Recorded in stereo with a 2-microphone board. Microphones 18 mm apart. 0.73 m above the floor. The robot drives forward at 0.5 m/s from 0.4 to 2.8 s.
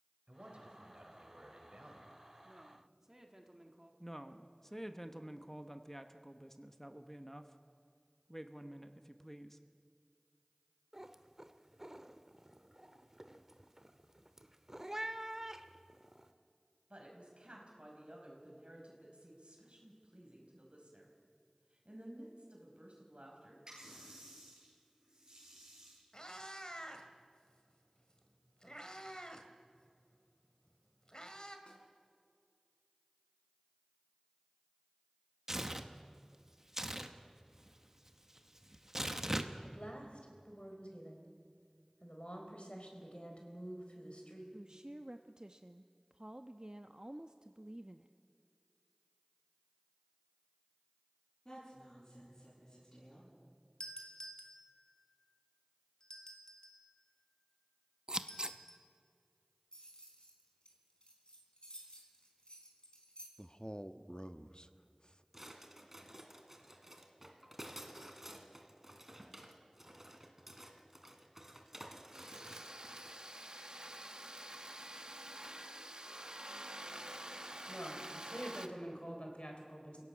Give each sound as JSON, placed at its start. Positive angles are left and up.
{"t": 0.3, "sound": "a man speaking", "side_deg": -70, "distance_m": 4.0}
{"t": 2.4, "sound": "a woman speaking", "side_deg": -25, "distance_m": 1.8}
{"t": 4.0, "sound": "a woman speaking", "side_deg": 15, "distance_m": 1.0}
{"t": 10.9, "sound": "a cat meowing", "side_deg": -20, "distance_m": 1.0}
{"t": 16.9, "sound": "a woman speaking", "side_deg": -75, "distance_m": 5.0}
{"t": 23.7, "sound": "a running tap", "side_deg": -35, "distance_m": 8.0}
{"t": 26.1, "sound": "a cat meowing", "side_deg": 40, "distance_m": 1.7}
{"t": 31.7, "sound": "a snare drum", "side_deg": 55, "distance_m": 3.5}
{"t": 35.5, "sound": "tearing paper", "side_deg": -25, "distance_m": 1.1}
{"t": 39.6, "sound": "a woman speaking", "side_deg": 70, "distance_m": 4.0}
{"t": 44.5, "sound": "a woman speaking", "side_deg": -40, "distance_m": 0.6}
{"t": 51.5, "sound": "a woman speaking", "side_deg": 35, "distance_m": 7.5}
{"t": 53.8, "sound": "a doorbell", "side_deg": 40, "distance_m": 2.5}
{"t": 58.1, "sound": "scissors", "side_deg": -45, "distance_m": 0.7}
{"t": 59.7, "sound": "keys jangling", "side_deg": 55, "distance_m": 4.5}
{"t": 63.4, "sound": "a man speaking", "side_deg": 50, "distance_m": 0.9}
{"t": 65.3, "sound": "a drawer", "side_deg": -15, "distance_m": 1.9}
{"t": 72.1, "sound": "sawing", "side_deg": -45, "distance_m": 1.0}
{"t": 77.7, "sound": "a woman speaking", "side_deg": 75, "distance_m": 3.5}